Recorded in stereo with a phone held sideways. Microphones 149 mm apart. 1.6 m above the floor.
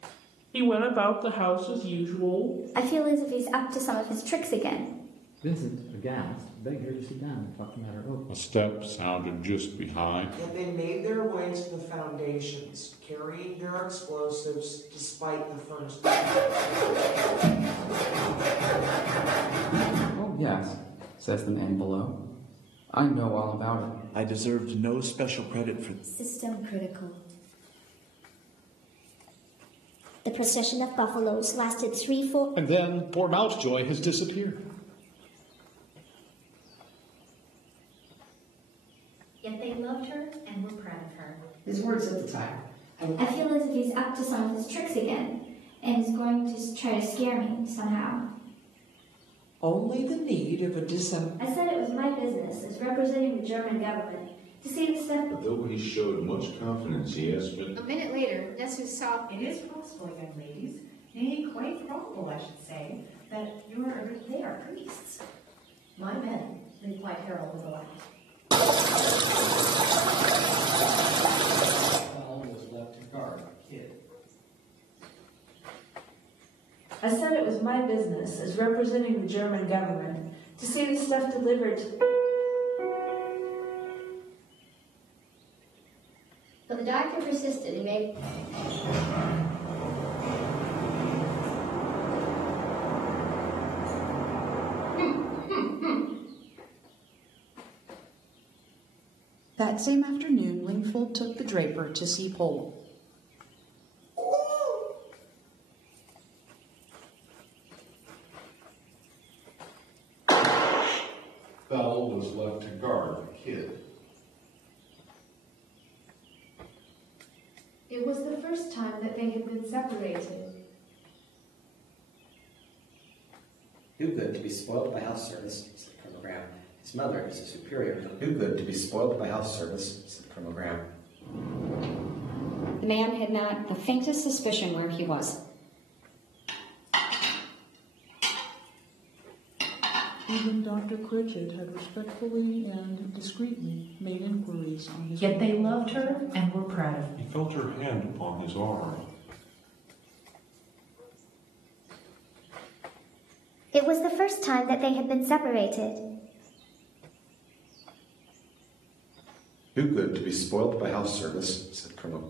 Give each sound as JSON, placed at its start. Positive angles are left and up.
{"t": 0.5, "sound": "a woman speaking", "side_deg": -10, "distance_m": 1.3}
{"t": 2.8, "sound": "a woman speaking", "side_deg": 15, "distance_m": 1.0}
{"t": 5.4, "sound": "a man speaking", "side_deg": 75, "distance_m": 0.6}
{"t": 8.3, "sound": "a man speaking", "side_deg": 55, "distance_m": 0.6}
{"t": 10.4, "sound": "a woman speaking", "side_deg": -60, "distance_m": 4.0}
{"t": 16.0, "sound": "scissors", "side_deg": -55, "distance_m": 3.5}
{"t": 20.2, "sound": "a man speaking", "side_deg": 35, "distance_m": 0.9}
{"t": 24.1, "sound": "a man speaking", "side_deg": -60, "distance_m": 0.5}
{"t": 26.0, "sound": "a woman speaking", "side_deg": 60, "distance_m": 1.0}
{"t": 30.2, "sound": "a woman speaking", "side_deg": 45, "distance_m": 0.6}
{"t": 32.6, "sound": "a man speaking", "side_deg": 45, "distance_m": 0.5}
{"t": 39.4, "sound": "a woman speaking", "side_deg": -80, "distance_m": 4.0}
{"t": 41.7, "sound": "a man speaking", "side_deg": -70, "distance_m": 3.5}
{"t": 43.2, "sound": "a woman speaking", "side_deg": -45, "distance_m": 3.5}
{"t": 49.6, "sound": "a woman speaking", "side_deg": 45, "distance_m": 1.0}
{"t": 51.4, "sound": "a woman speaking", "side_deg": -70, "distance_m": 1.7}
{"t": 55.3, "sound": "a man speaking", "side_deg": 40, "distance_m": 4.0}
{"t": 57.8, "sound": "a woman speaking", "side_deg": -75, "distance_m": 1.0}
{"t": 59.3, "sound": "a woman speaking", "side_deg": 80, "distance_m": 4.0}
{"t": 64.2, "sound": "a woman speaking", "side_deg": -90, "distance_m": 3.5}
{"t": 68.5, "sound": "dripping", "side_deg": -30, "distance_m": 0.5}
{"t": 72.1, "sound": "a man speaking", "side_deg": 40, "distance_m": 4.0}
{"t": 77.0, "sound": "a woman speaking", "side_deg": 25, "distance_m": 2.5}
{"t": 82.0, "sound": "a piano", "side_deg": -20, "distance_m": 1.0}
{"t": 86.7, "sound": "a woman speaking", "side_deg": -65, "distance_m": 2.0}
{"t": 88.1, "sound": "a sliding door", "side_deg": 45, "distance_m": 3.0}
{"t": 95.0, "sound": "laughter", "side_deg": 75, "distance_m": 2.5}
{"t": 99.6, "sound": "a woman speaking", "side_deg": -30, "distance_m": 0.6}
{"t": 104.2, "sound": "a bird", "side_deg": -65, "distance_m": 0.9}
{"t": 110.3, "sound": "a gunshot", "side_deg": 25, "distance_m": 0.8}
{"t": 111.7, "sound": "a man speaking", "side_deg": -60, "distance_m": 3.5}
{"t": 117.9, "sound": "a woman speaking", "side_deg": 55, "distance_m": 2.5}
{"t": 124.0, "sound": "a man speaking", "side_deg": 90, "distance_m": 1.4}
{"t": 128.2, "sound": "a man speaking", "side_deg": -25, "distance_m": 1.7}
{"t": 131.2, "sound": "snoring", "side_deg": 25, "distance_m": 2.0}
{"t": 132.8, "sound": "a woman speaking", "side_deg": 45, "distance_m": 0.9}
{"t": 136.5, "sound": "dishes clattering", "side_deg": 50, "distance_m": 1.1}
{"t": 140.3, "sound": "a woman speaking", "side_deg": 25, "distance_m": 0.7}
{"t": 145.2, "sound": "a woman speaking", "side_deg": -5, "distance_m": 1.4}
{"t": 147.2, "sound": "a man speaking", "side_deg": 50, "distance_m": 1.1}
{"t": 153.7, "sound": "a woman speaking", "side_deg": 10, "distance_m": 0.6}
{"t": 159.8, "sound": "a man speaking", "side_deg": 5, "distance_m": 1.3}